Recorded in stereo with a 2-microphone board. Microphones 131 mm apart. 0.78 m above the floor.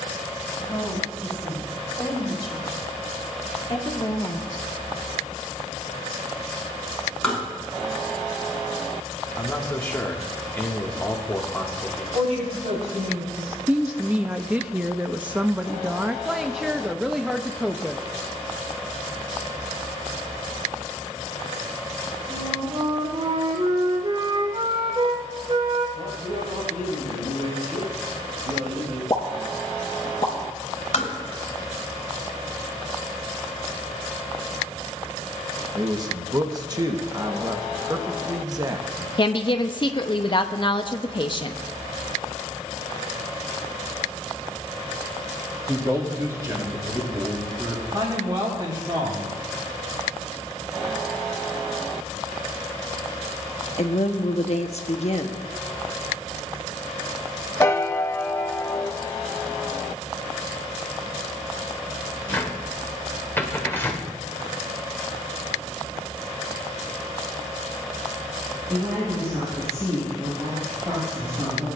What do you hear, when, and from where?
0.6 s a woman speaking: 35° left (ahead or behind), 5 m; by 4.7 s 25° left (ahead or behind), 1.0 m
7.2 s tapping: 10° left (ahead or behind), 5 m
9.4 s a man speaking: 15° left (ahead or behind), 1.8 m
12.1 s a woman speaking: 70° right (ahead or behind), 5 m
13.7 s a woman speaking: 10° right (ahead or behind), 0.6 m
16.2 s a woman speaking: 5° right (ahead or behind), 0.6 m
22.3 s a flute: 50° right (ahead or behind), 3.5 m
25.9 s a man speaking: 45° right (ahead or behind), 5.5 m
29.1 s a pop: 30° left (ahead or behind), 2 m
30.9 s tapping: 60° left (ahead or behind), 2.5 m
35.8 s a man speaking: 30° right (ahead or behind), 1.0 m
39.2 s a woman speaking: 40° left (ahead or behind), 0.7 m
45.7 s a man speaking: 25° right (ahead or behind), 3 m
47.9 s a man speaking: 40° right (ahead or behind), 3.5 m
53.8 s a woman speaking: 55° left (ahead or behind), 1.0 m
57.6 s a piano: 20° left (ahead or behind), 0.5 m
62.3 s a cupboard door: 15° left (ahead or behind), 1.6 m
68.7 s a man speaking: 25° right (ahead or behind), 6 m